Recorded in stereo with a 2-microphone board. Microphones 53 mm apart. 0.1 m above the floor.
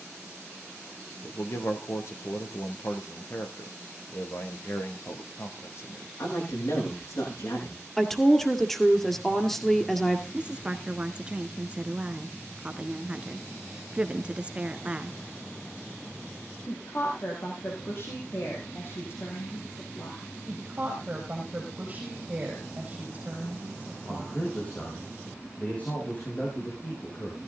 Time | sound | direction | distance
1.2 | a man speaking | 55° left (ahead or behind) | 2.0 m
6.2 | a man speaking | 80° left | 9 m
8.0 | a woman speaking | 5° left (ahead or behind) | 2.0 m
10.3 | a woman speaking | 20° right (ahead or behind) | 1.2 m
16.7 | a woman speaking | 50° left (ahead or behind) | 5 m
20.5 | a woman speaking | 30° right (ahead or behind) | 4 m
24.1 | a man speaking | 30° left (ahead or behind) | 6 m